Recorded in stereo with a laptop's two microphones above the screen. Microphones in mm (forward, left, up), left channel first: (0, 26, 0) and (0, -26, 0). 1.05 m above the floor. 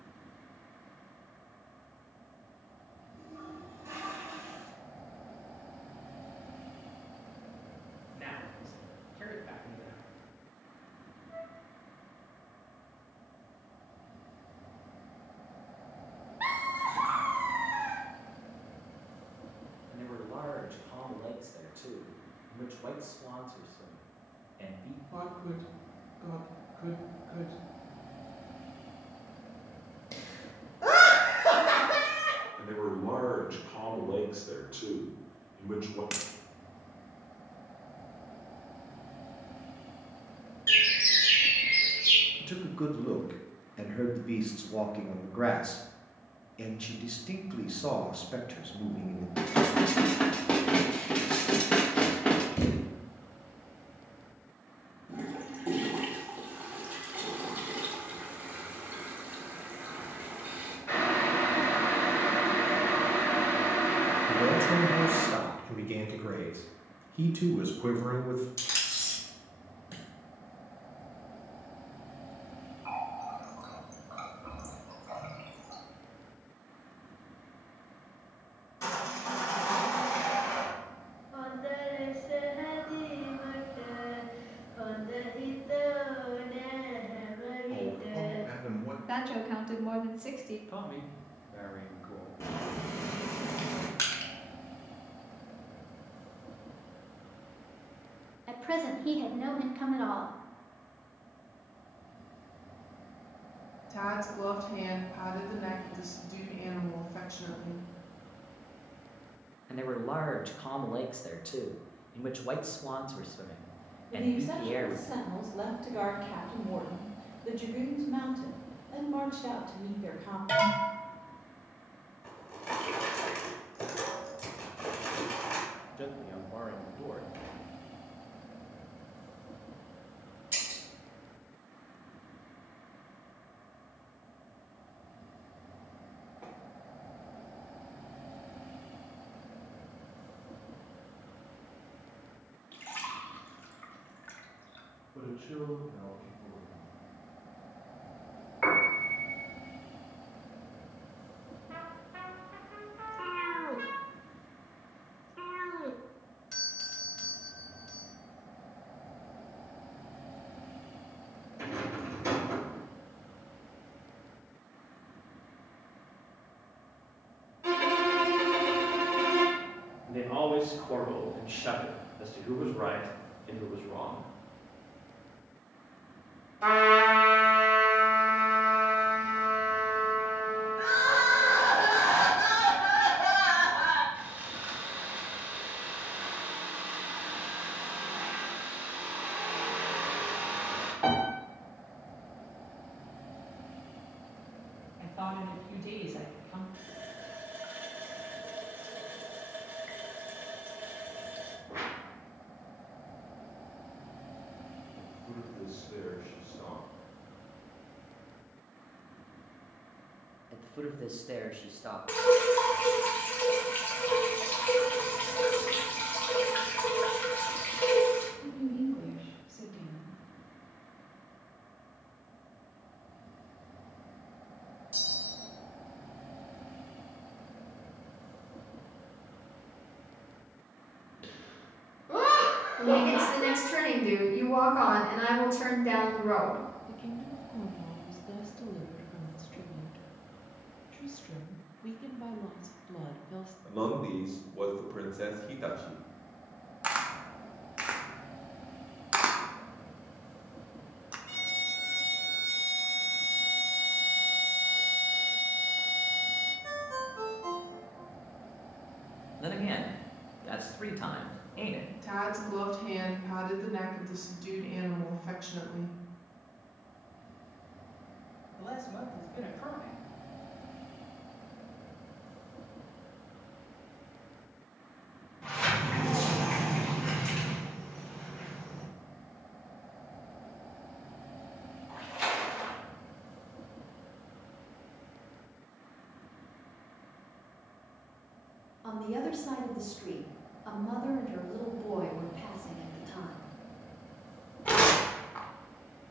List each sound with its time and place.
3.2 s a toilet flushing: 55° right (ahead or behind), 1.8 m
8.2 s a man speaking: centre (ahead or behind), 1.6 m
11.3 s a flute: 5° left (ahead or behind), 1.7 m
16.4 s laughter: 35° right (ahead or behind), 0.6 m
19.9 s a man speaking: 40° right (ahead or behind), 1.3 m
25.1 s a woman speaking: 75° right (ahead or behind), 1.1 m
30.1 s laughter: 75° left (ahead or behind), 0.9 m
32.6 s a man speaking: 25° right (ahead or behind), 1.7 m
36.1 s a dropped coin: 5° right (ahead or behind), 0.5 m
40.7 s a bird: 50° left (ahead or behind), 1.1 m
42.4 s a man speaking: 15° left (ahead or behind), 0.7 m
49.4 s dishes clattering: 20° left (ahead or behind), 0.7 m
52.6 s a thud: 50° left (ahead or behind), 1.1 m
55.1 s a toilet flushing: 30° right (ahead or behind), 0.7 m
60.9 s boiling: 55° left (ahead or behind), 1.9 m
64.3 s a man speaking: 45° right (ahead or behind), 0.7 m
68.6 s tape being pulled: 60° left (ahead or behind), 1.6 m
69.9 s a dropped coin: 40° right (ahead or behind), 2 m
72.8 s a running tap: 65° right (ahead or behind), 1.6 m
78.8 s sawing: 75° left (ahead or behind), 1.3 m
81.3 s singing: 15° left (ahead or behind), 1.6 m
87.7 s a man speaking: 10° right (ahead or behind), 1.5 m
89.1 s a woman speaking: 15° right (ahead or behind), 0.6 m
90.7 s a man speaking: 40° left (ahead or behind), 0.7 m
92.4 s boiling: 65° left (ahead or behind), 0.6 m
94.0 s crushing: 60° left (ahead or behind), 0.7 m
98.5 s a woman speaking: 25° right (ahead or behind), 0.9 m
103.9 s a woman speaking: 70° left (ahead or behind), 0.8 m
109.7 s a man speaking: 25° left (ahead or behind), 0.7 m
114.1 s a woman speaking: 20° right (ahead or behind), 2 m
120.5 s an alarm: 30° left (ahead or behind), 0.8 m
122.2 s a drawer: 25° left (ahead or behind), 1.0 m
126.0 s a man speaking: 20° left (ahead or behind), 0.6 m
127.3 s a gunshot: 45° right (ahead or behind), 1.0 m
130.5 s breaking glass: 40° right (ahead or behind), 1.5 m
136.4 s tapping: 25° right (ahead or behind), 1.3 m
142.7 s a splash: 40° left (ahead or behind), 0.6 m
145.1 s a man speaking: 15° right (ahead or behind), 1.3 m
148.6 s a piano: 15° left (ahead or behind), 0.8 m
151.7 s a trumpet: 35° right (ahead or behind), 0.9 m
153.1 s a cat meowing: centre (ahead or behind), 0.6 m
156.5 s a doorbell: 10° left (ahead or behind), 0.6 m
161.6 s a rattle: 60° right (ahead or behind), 1.9 m
167.6 s a violin: 65° right (ahead or behind), 1.3 m
170.1 s a man speaking: 25° right (ahead or behind), 1.9 m
176.6 s a trumpet: 25° right (ahead or behind), 1.8 m
180.8 s crying: 65° left (ahead or behind), 1.2 m
184.1 s sawing: 30° right (ahead or behind), 0.7 m
191.0 s a piano: 20° right (ahead or behind), 1.8 m
195.0 s a woman speaking: 65° right (ahead or behind), 2 m
196.7 s a running tap: 35° right (ahead or behind), 0.6 m
201.7 s a whoosh: 55° right (ahead or behind), 1.6 m
204.9 s a man speaking: 55° left (ahead or behind), 1.1 m
210.5 s a man speaking: 25° right (ahead or behind), 0.8 m
212.1 s dripping: 35° left (ahead or behind), 0.6 m
218.4 s a woman speaking: 25° right (ahead or behind), 2 m
224.9 s a bell: 35° right (ahead or behind), 0.6 m
231.2 s laughter: 35° left (ahead or behind), 1.0 m
232.8 s a woman speaking: 45° left (ahead or behind), 1.9 m
236.9 s a woman speaking: 20° left (ahead or behind), 0.7 m
243.7 s a man speaking: 10° right (ahead or behind), 0.6 m
246.8 s a camera shutter: 25° right (ahead or behind), 0.5 m
251.3 s a violin: 50° left (ahead or behind), 0.6 m
256.6 s a ringtone: 50° right (ahead or behind), 1.1 m
259.4 s a man speaking: 35° left (ahead or behind), 0.6 m
262.0 s a woman speaking: 5° right (ahead or behind), 0.8 m
268.6 s a man speaking: 55° left (ahead or behind), 1.0 m
275.4 s a sliding door: 15° left (ahead or behind), 1.2 m
281.9 s a splash: 10° right (ahead or behind), 1.9 m
288.8 s a woman speaking: 10° left (ahead or behind), 1.9 m
294.6 s tearing paper: 30° left (ahead or behind), 0.8 m